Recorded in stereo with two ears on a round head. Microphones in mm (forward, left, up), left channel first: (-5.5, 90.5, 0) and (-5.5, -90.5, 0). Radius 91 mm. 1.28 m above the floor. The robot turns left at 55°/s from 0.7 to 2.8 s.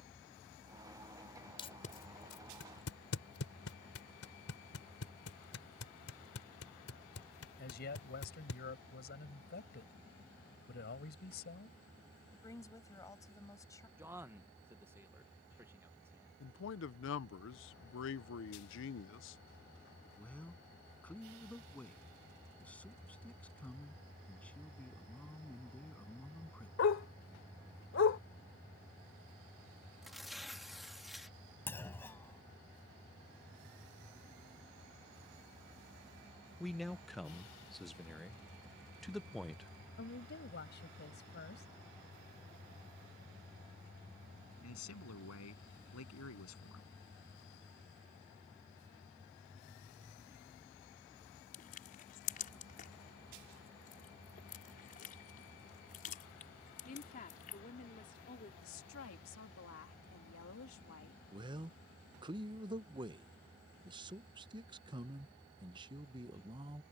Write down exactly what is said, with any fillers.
As yet, Western Europe was uninfected. Would it always be so? It brings with her also the most charming. John, said the sailor, stretching out his hand. In point of numbers, bravery, and genius, well, clear the way. The soup stick's coming, and she'll be along in there among them criminals. We now come, says Venere, to the point. Only do wash your face first. In a similar way, Lake Erie was formed. In fact, the women must always. The stripes are black and yellowish white. Well, clear the way. The soap stick's coming, and she'll be along.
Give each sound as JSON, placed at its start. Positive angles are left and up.
{"t": 1.6, "sound": "tape being pulled", "side_deg": 25}
{"t": 7.6, "sound": "a man speaking", "side_deg": 50}
{"t": 12.3, "sound": "a woman speaking", "side_deg": 15}
{"t": 14.0, "sound": "a man speaking", "side_deg": -10}
{"t": 16.4, "sound": "a man speaking", "side_deg": 65}
{"t": 20.2, "sound": "a man speaking", "side_deg": 5}
{"t": 26.8, "sound": "a dog barking", "side_deg": 65}
{"t": 30.0, "sound": "tearing paper", "side_deg": 0}
{"t": 31.7, "sound": "a clunk", "side_deg": 10}
{"t": 36.6, "sound": "a man speaking", "side_deg": 0}
{"t": 40.0, "sound": "a woman speaking", "side_deg": 55}
{"t": 44.6, "sound": "a man speaking", "side_deg": 85}
{"t": 51.5, "sound": "crushing", "side_deg": 45}
{"t": 56.9, "sound": "a woman speaking", "side_deg": 40}
{"t": 58.6, "sound": "a woman speaking", "side_deg": 80}
{"t": 61.3, "sound": "a man speaking", "side_deg": -25}